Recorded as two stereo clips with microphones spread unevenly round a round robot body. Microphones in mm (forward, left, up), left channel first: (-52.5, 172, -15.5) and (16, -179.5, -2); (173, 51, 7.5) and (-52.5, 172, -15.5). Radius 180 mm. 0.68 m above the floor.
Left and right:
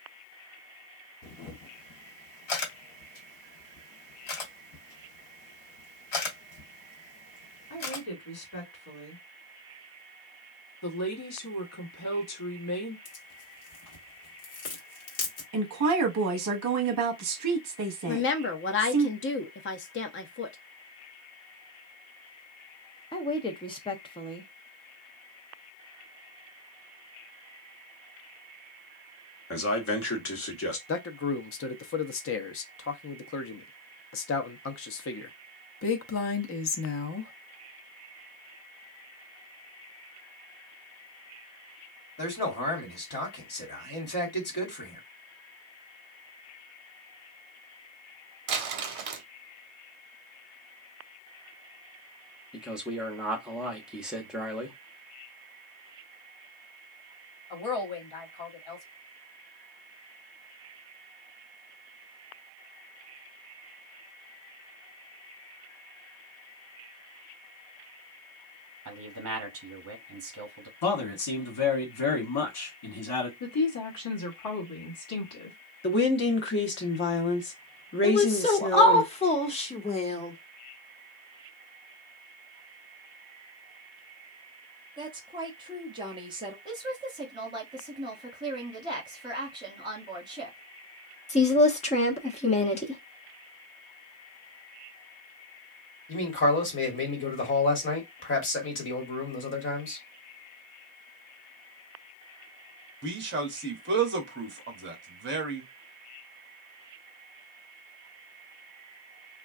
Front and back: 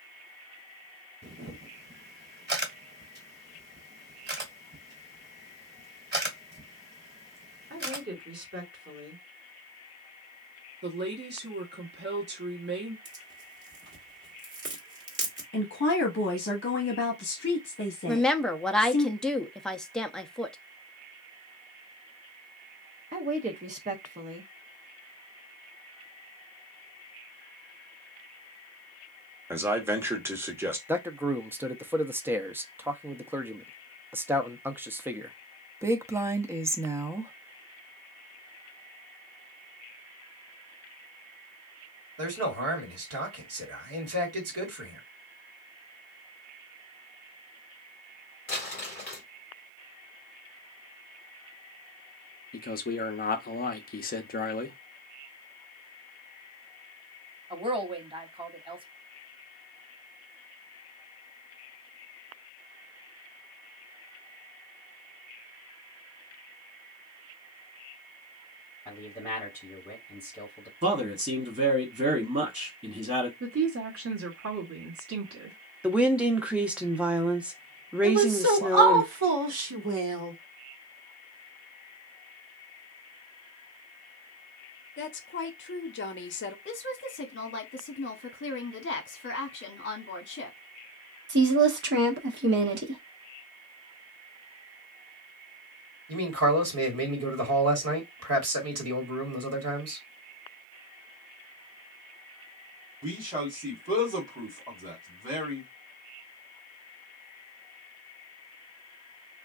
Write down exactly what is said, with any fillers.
I waited respectfully. The ladies who were compelled to remain... And choir boys are going about the streets, they say. Remember what I can do if I stamp my foot. I waited respectfully. As I ventured to suggest... Doctor Groom stood at the foot of the stairs, talking with the clergyman, a stout and unctuous figure. Big Blind is now... There's no harm in his talking, said I. In fact, it's good for him. Because we are not alike, he said dryly. A whirlwind, I called it, Elspeth. I leave the matter to your wit and skillful diplomacy. Father, it seemed, varied very much in his attitude. But these actions are probably instinctive. The wind increased in violence, raising the snow. It was so awful, and... she wailed. That's quite true, Johnny said. This was the signal like the signal for clearing the decks for action on board ship. Ceaseless tramp of humanity. You mean Carlos may have made me go to the hall last night? Perhaps sent me to the old room those other times? We shall see further proof of that very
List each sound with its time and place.
1.2 s a camera shutter: 100° left, 1.5 m
7.7 s a woman speaking: 115° left, 1.5 m
10.8 s a woman speaking: 125° left, 1.3 m
13.1 s tearing paper: 115° left, 1.3 m
15.5 s a woman speaking: 65° right, 0.9 m
18.1 s a woman speaking: 65° left, 0.6 m
23.1 s a woman speaking: 165° left, 0.6 m
29.5 s a man speaking: 85° left, 1.1 m
30.9 s a man speaking: 80° left, 0.5 m
35.8 s a woman speaking: 85° left, 0.6 m
42.2 s a man speaking: 160° left, 1.6 m
48.5 s crumpling: 100° right, 0.9 m
52.5 s a man speaking: 10° left, 0.7 m
57.5 s a woman speaking: 85° left, 1.3 m
68.8 s a man speaking: 115° right, 1.3 m
70.8 s a man speaking: 95° left, 1.9 m
73.4 s a woman speaking: 130° left, 1.5 m
75.8 s a woman speaking: 80° left, 0.9 m
78.0 s a woman speaking: 175° left, 1.0 m
85.0 s a woman speaking: 5° right, 0.8 m
86.7 s a woman speaking: straight ahead, 1.3 m
91.3 s a woman speaking: 165° left, 0.9 m
96.1 s a man speaking: 155° left, 1.6 m
103.0 s a man speaking: 135° right, 1.1 m